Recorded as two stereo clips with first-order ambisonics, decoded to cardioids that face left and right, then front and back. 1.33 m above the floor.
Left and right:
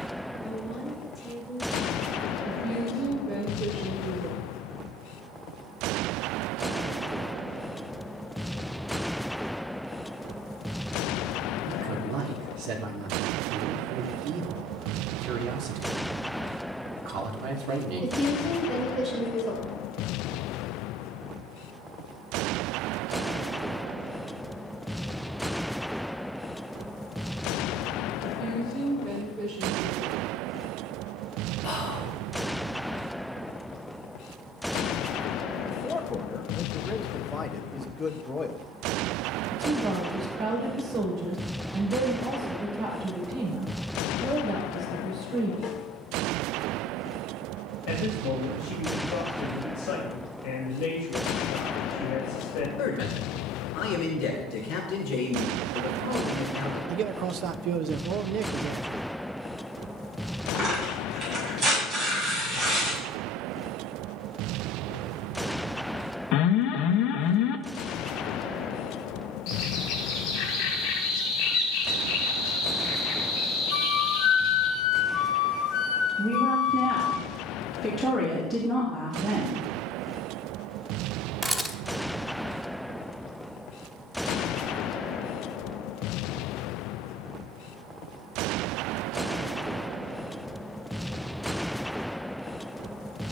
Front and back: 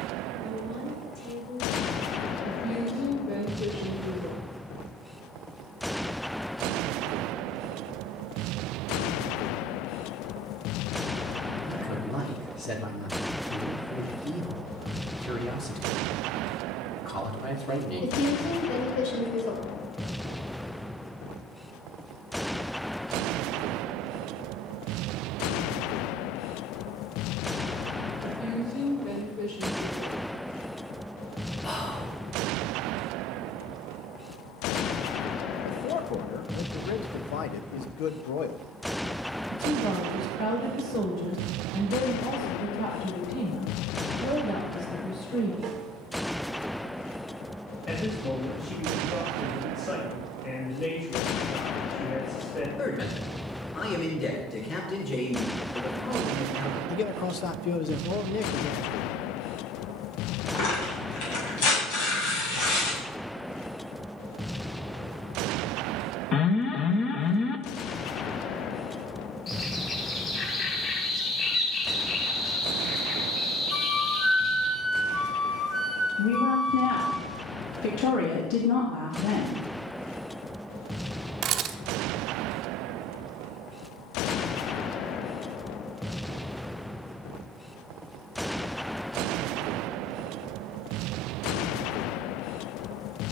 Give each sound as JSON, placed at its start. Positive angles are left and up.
{"t": 0.3, "sound": "a woman speaking", "azimuth_deg": -10, "distance_m": 6.0}
{"t": 2.4, "sound": "a woman speaking", "azimuth_deg": -45, "distance_m": 4.5}
{"t": 11.7, "sound": "a man speaking", "azimuth_deg": -65, "distance_m": 3.0}
{"t": 18.0, "sound": "a woman speaking", "azimuth_deg": -15, "distance_m": 5.0}
{"t": 28.2, "sound": "a woman speaking", "azimuth_deg": -35, "distance_m": 5.0}
{"t": 31.6, "sound": "whispering", "azimuth_deg": 65, "distance_m": 6.5}
{"t": 35.6, "sound": "a man speaking", "azimuth_deg": 10, "distance_m": 1.2}
{"t": 39.5, "sound": "a woman speaking", "azimuth_deg": -40, "distance_m": 6.0}
{"t": 45.6, "sound": "a snare drum", "azimuth_deg": 135, "distance_m": 0.8}
{"t": 47.9, "sound": "a man speaking", "azimuth_deg": 65, "distance_m": 3.0}
{"t": 52.8, "sound": "a man speaking", "azimuth_deg": 60, "distance_m": 6.0}
{"t": 56.9, "sound": "a man speaking", "azimuth_deg": -50, "distance_m": 0.6}
{"t": 60.5, "sound": "tearing paper", "azimuth_deg": -20, "distance_m": 7.5}
{"t": 66.3, "sound": "an alarm", "azimuth_deg": 60, "distance_m": 1.1}
{"t": 69.5, "sound": "a bird", "azimuth_deg": 65, "distance_m": 6.5}
{"t": 73.7, "sound": "a flute", "azimuth_deg": 60, "distance_m": 3.0}
{"t": 76.2, "sound": "a woman speaking", "azimuth_deg": -5, "distance_m": 2.5}
{"t": 81.4, "sound": "a camera shutter", "azimuth_deg": -175, "distance_m": 1.1}